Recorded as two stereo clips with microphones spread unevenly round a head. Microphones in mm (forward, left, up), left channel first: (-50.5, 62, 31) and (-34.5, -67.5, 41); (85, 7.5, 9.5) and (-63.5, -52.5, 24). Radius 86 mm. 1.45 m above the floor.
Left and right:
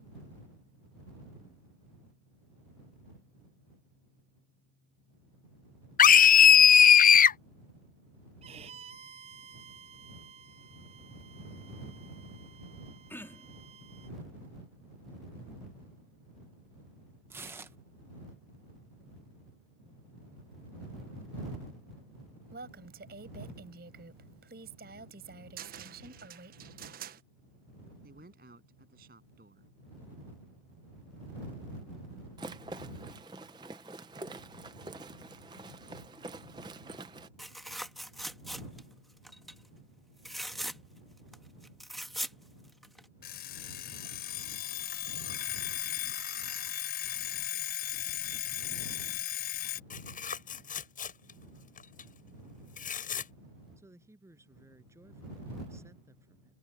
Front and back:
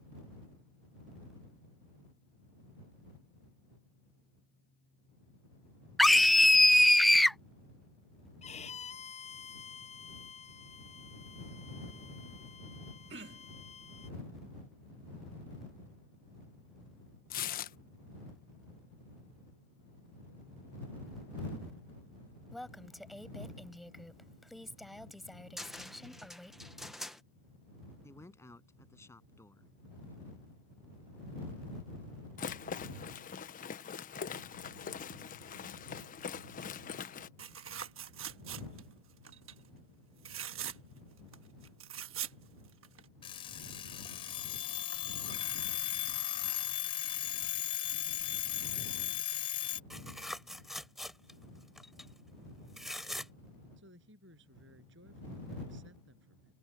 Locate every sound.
6.0 s a scream: 110° left
8.4 s a violin: 30° right
13.1 s throat clearing: 170° left
17.3 s tearing paper: 10° right
22.5 s a woman speaking: 70° right
25.6 s a cupboard door: 70° right
28.0 s a man speaking: 50° right
32.4 s a rattle: 20° right
37.4 s tearing paper: 175° right
43.2 s an alarm clock: 85° left
49.9 s tearing paper: 115° left
53.8 s a woman speaking: 150° right